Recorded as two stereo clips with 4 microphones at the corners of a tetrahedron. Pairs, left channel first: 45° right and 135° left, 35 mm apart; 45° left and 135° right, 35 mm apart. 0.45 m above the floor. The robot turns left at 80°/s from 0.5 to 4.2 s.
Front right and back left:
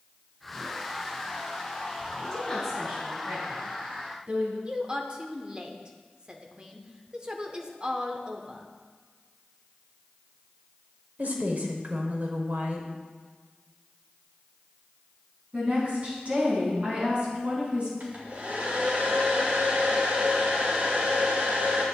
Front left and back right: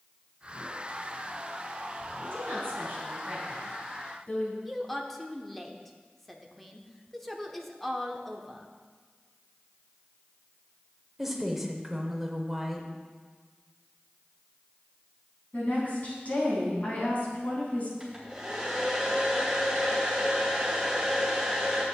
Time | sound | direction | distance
2.2 | a woman speaking | 110° right | 3.5 m
4.7 | a woman speaking | 130° left | 0.9 m
11.2 | a woman speaking | 145° left | 1.5 m
15.5 | a woman speaking | 90° left | 4 m
18.0 | a hair dryer | 145° left | 2.5 m